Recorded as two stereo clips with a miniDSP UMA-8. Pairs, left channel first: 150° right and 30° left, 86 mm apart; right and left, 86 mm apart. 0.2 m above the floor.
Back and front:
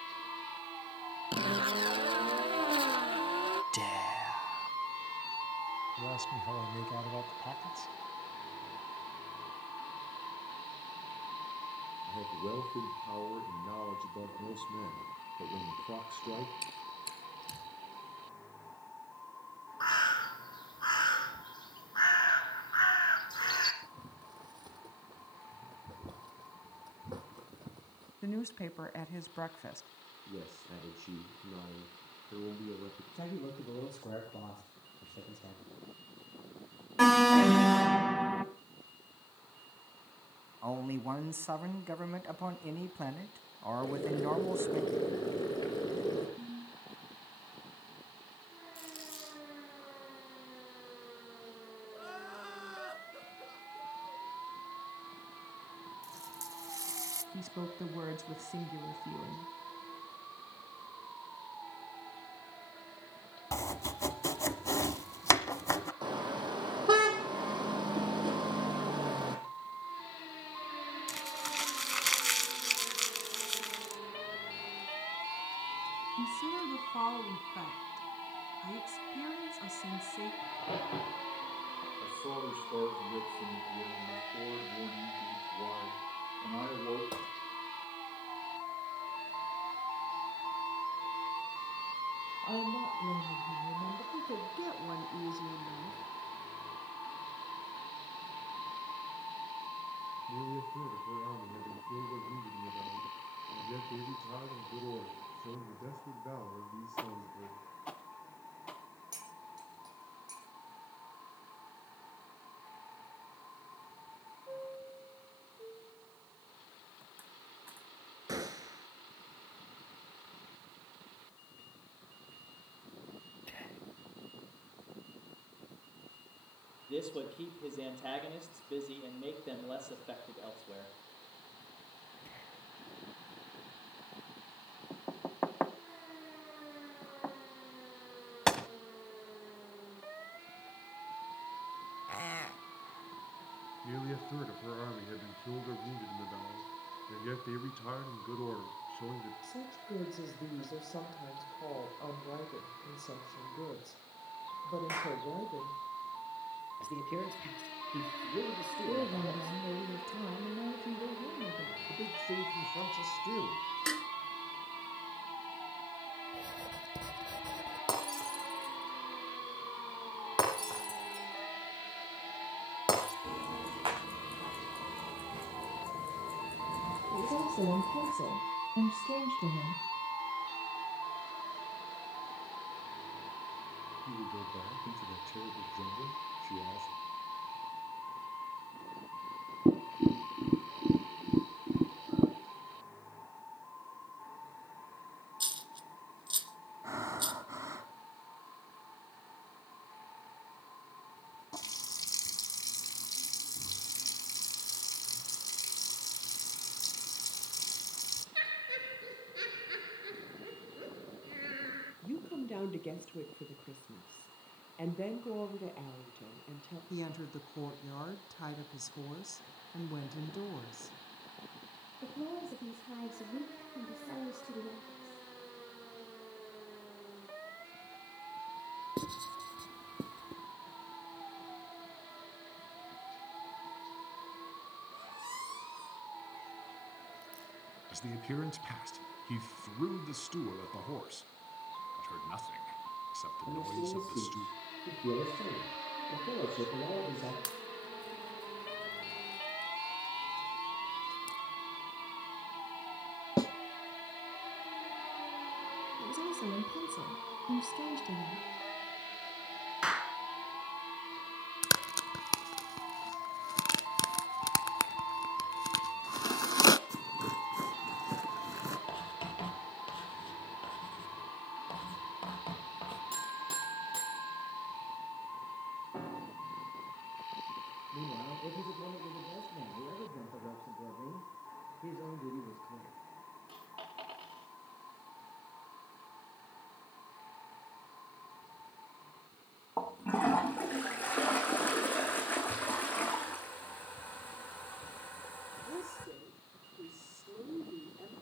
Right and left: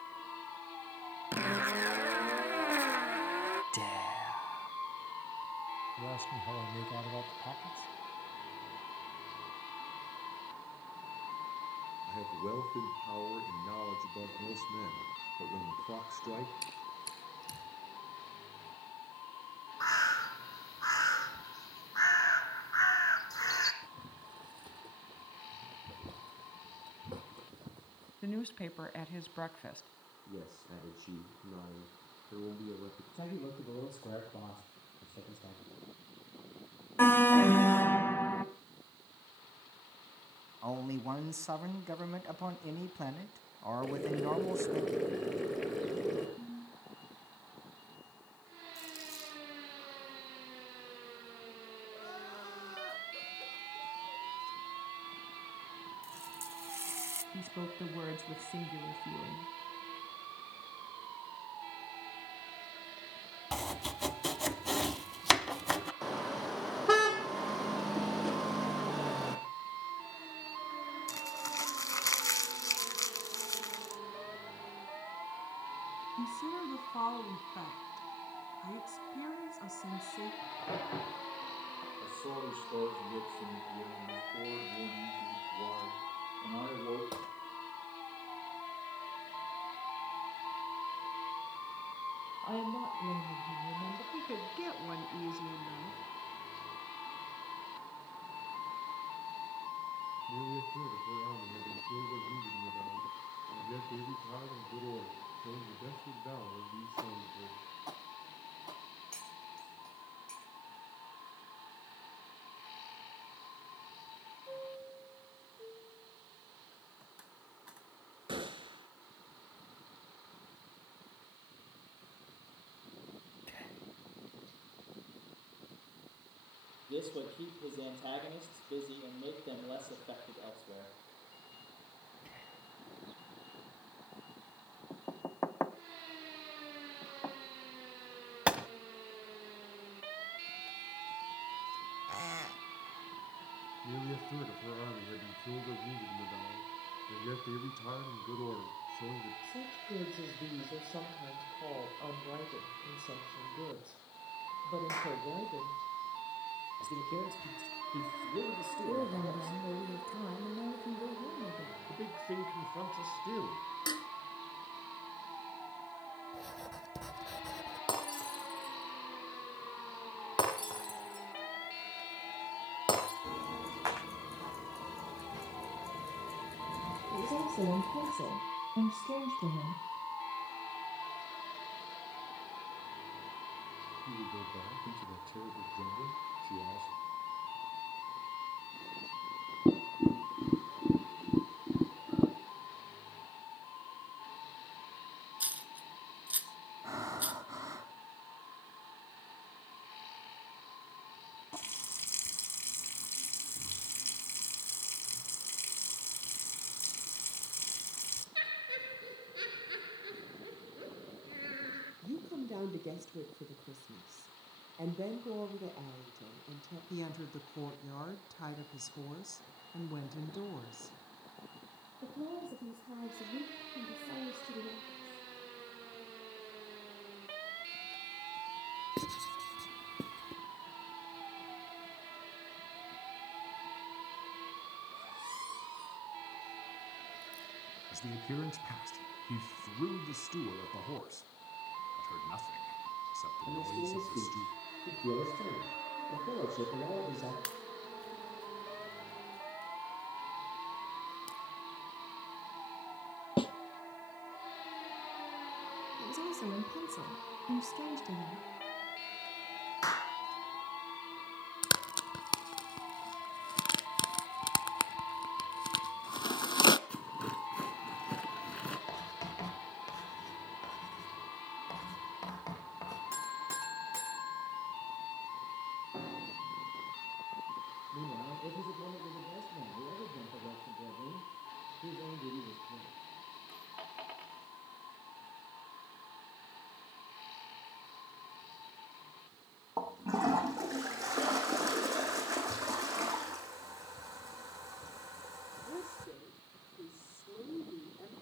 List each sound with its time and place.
1.3 s a zipper: 25° left, 0.7 m
3.7 s whispering: 60° right, 1.2 m
6.0 s a man speaking: 75° right, 1.3 m
12.1 s a man speaking: 40° left, 3.5 m
16.6 s chewing: 125° right, 3.5 m
19.8 s a bird: 130° right, 2.5 m
23.8 s boiling: 65° left, 2 m
28.2 s a woman speaking: 150° right, 1.1 m
30.3 s a man speaking: 70° left, 2 m
33.1 s a man speaking: 130° right, 6 m
37.0 s an alarm: 60° right, 1.3 m
40.6 s a man speaking: 70° left, 1.2 m
43.8 s boiling: straight behind, 5 m
46.4 s a ringtone: 15° right, 3 m
48.8 s crumpling: 145° right, 8.5 m
51.9 s crying: 55° right, 3 m
56.0 s a running tap: 45° left, 0.9 m
57.3 s a woman speaking: 45° left, 1.4 m
63.5 s chopping: 175° right, 1.1 m
66.0 s a car horn: straight ahead, 4 m
71.1 s crumpling: 60° right, 1.5 m
76.2 s a woman speaking: 110° right, 2.0 m
80.4 s a crack: 145° right, 7.5 m
82.0 s a man speaking: 100° left, 7 m
87.1 s a gunshot: 60° left, 5 m
92.4 s a woman speaking: 165° right, 5 m
94.1 s a woman speaking: 10° left, 2.5 m
100.3 s a man speaking: 20° right, 3.5 m
107.0 s footsteps: 135° left, 1.2 m; by 108.8 s 130° left, 4 m
109.1 s cutlery clinking: 10° right, 5 m
114.5 s a chime: 35° left, 1.7 m
118.3 s a gunshot: 75° left, 0.7 m
123.5 s whispering: 100° right, 1.0 m
126.9 s a man speaking: 110° left, 7 m
132.2 s whispering: 160° left, 1.8 m
134.9 s knocking: 90° right, 0.8 m
138.5 s a gunshot: 140° left, 1.2 m
142.1 s a squeak: 140° left, 0.5 m
143.8 s a man speaking: 75° right, 2.5 m
149.4 s a woman speaking: 165° left, 6.5 m
154.9 s a clap: 35° right, 4.5 m
156.8 s a man speaking: 105° left, 5.5 m
158.9 s a woman speaking: 25° right, 4.5 m
161.9 s a man speaking: 165° left, 3 m
163.9 s dishes clattering: 70° right, 1.5 m
166.3 s writing: 5° right, 1.2 m
167.9 s breaking glass: 115° right, 5.5 m
173.2 s ticking: 40° left, 8.5 m
177.1 s a woman speaking: 50° left, 4.5 m
184.1 s a man speaking: 85° left, 4 m
189.7 s tapping: 5° left, 0.5 m
195.4 s a dropped coin: 20° left, 1.2 m
196.8 s breathing: 65° left, 1.6 m
201.5 s a running tap: 140° right, 1.2 m
208.3 s laughter: 65° left, 3 m
212.0 s a woman speaking: 135° left, 4 m
216.9 s a woman speaking: 120° right, 1.8 m
222.0 s a woman speaking: 125° left, 4.5 m
229.0 s writing: straight ahead, 0.6 m
234.9 s a squeak: 55° left, 5 m
237.9 s a man speaking: 60° right, 1.9 m
243.5 s a man speaking: 140° right, 8.5 m
247.4 s a pop: 165° right, 3 m
253.4 s a snare drum: 105° right, 0.9 m
256.0 s a woman speaking: 45° left, 2.5 m
259.8 s a clap: 50° right, 1.5 m
261.6 s a crack: 110° right, 0.5 m
266.9 s a rattle: 15° right, 2 m
268.9 s writing: 135° right, 4.5 m
273.1 s a buzzer: 30° left, 8.5 m
275.9 s a piano: 150° left, 8 m
277.9 s a man speaking: 140° left, 3.5 m
283.5 s a dropped coin: 20° left, 9.5 m
289.8 s a toilet flushing: 140° left, 4.5 m
295.5 s a woman speaking: 25° right, 9.5 m